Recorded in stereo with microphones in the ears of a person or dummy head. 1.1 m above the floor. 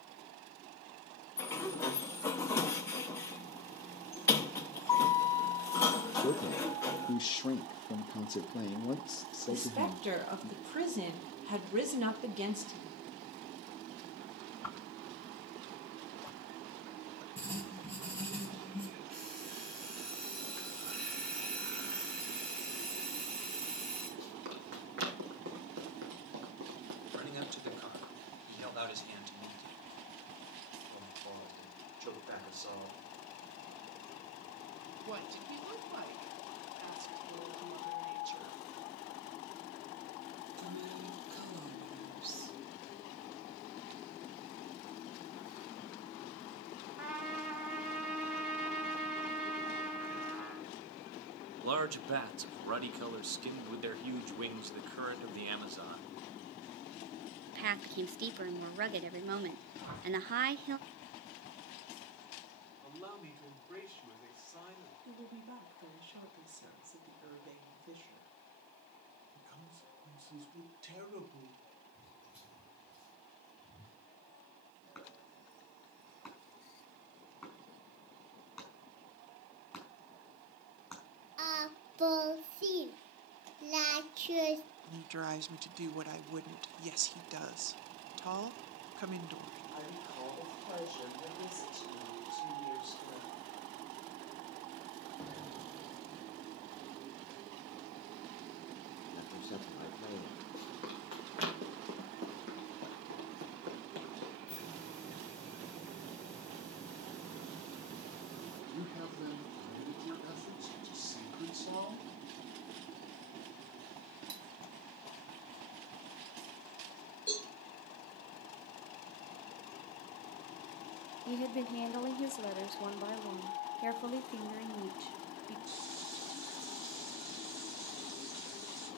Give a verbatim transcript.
Children who shrink from concert playing once said to him, the spectre of the prison had risen up against him. Running up to the car, he held out his hand to meet him. The woman paused and choked back a sob. What did he look like? Asked old Mother Nature. Red colors. Large bats of ruddy color skimmed with their huge wings the current of the Amazon. The path became steeper and more rugged every moment, and the high hill... Allow me to embrace you as a sign of... We will be back very shortly, sir, said the urbane fisher. The consequences were terrible. Apple seed. Latches. He drives me to do what I wouldn't. Yes, he does. Tall, come indoors. I recall with pleasure your visit to me two years ago. After supper, I played. You have them committed your efforts into secret song? He had been handling his letters one by one, carefully fingering each.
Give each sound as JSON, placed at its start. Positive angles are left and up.
{"t": 1.4, "sound": "a sliding door", "side_deg": 20, "distance_m": 0.8}
{"t": 6.1, "sound": "a man speaking", "side_deg": 25, "distance_m": 0.7}
{"t": 9.5, "sound": "a woman speaking", "side_deg": -40, "distance_m": 1.9}
{"t": 14.6, "sound": "a whoosh", "side_deg": 20, "distance_m": 1.0}
{"t": 17.4, "sound": "writing", "side_deg": 5, "distance_m": 4.5}
{"t": 19.1, "sound": "an alarm clock", "side_deg": 0, "distance_m": 4.5}
{"t": 24.2, "sound": "running footsteps", "side_deg": -55, "distance_m": 4.0}
{"t": 27.1, "sound": "a man speaking", "side_deg": -80, "distance_m": 3.0}
{"t": 30.9, "sound": "a man speaking", "side_deg": -60, "distance_m": 3.5}
{"t": 35.0, "sound": "a woman speaking", "side_deg": -60, "distance_m": 1.8}
{"t": 40.6, "sound": "a woman speaking", "side_deg": -80, "distance_m": 1.8}
{"t": 47.0, "sound": "a trumpet", "side_deg": -10, "distance_m": 2.5}
{"t": 51.6, "sound": "a man speaking", "side_deg": -75, "distance_m": 1.3}
{"t": 57.5, "sound": "a woman speaking", "side_deg": -45, "distance_m": 0.6}
{"t": 59.8, "sound": "a whoosh", "side_deg": -85, "distance_m": 3.5}
{"t": 62.8, "sound": "a man speaking", "side_deg": -15, "distance_m": 3.5}
{"t": 65.0, "sound": "a woman speaking", "side_deg": -60, "distance_m": 2.5}
{"t": 69.3, "sound": "a man speaking", "side_deg": -50, "distance_m": 3.0}
{"t": 71.9, "sound": "footsteps", "side_deg": -15, "distance_m": 5.5}
{"t": 75.0, "sound": "chopping", "side_deg": 0, "distance_m": 5.5}
{"t": 81.4, "sound": "singing", "side_deg": -40, "distance_m": 0.9}
{"t": 84.9, "sound": "a woman speaking", "side_deg": -75, "distance_m": 0.5}
{"t": 89.7, "sound": "a woman speaking", "side_deg": -30, "distance_m": 4.0}
{"t": 95.2, "sound": "an explosion", "side_deg": 10, "distance_m": 1.2}
{"t": 99.1, "sound": "a man speaking", "side_deg": 30, "distance_m": 1.0}
{"t": 100.5, "sound": "running footsteps", "side_deg": -20, "distance_m": 2.5}
{"t": 104.5, "sound": "a hiss", "side_deg": 5, "distance_m": 6.5}
{"t": 108.7, "sound": "a man speaking", "side_deg": -55, "distance_m": 2.0}
{"t": 114.3, "sound": "cutlery clinking", "side_deg": -25, "distance_m": 0.6}
{"t": 117.3, "sound": "a cowbell", "side_deg": 0, "distance_m": 8.0}
{"t": 121.3, "sound": "a woman speaking", "side_deg": 40, "distance_m": 0.8}
{"t": 125.7, "sound": "frying", "side_deg": -20, "distance_m": 5.5}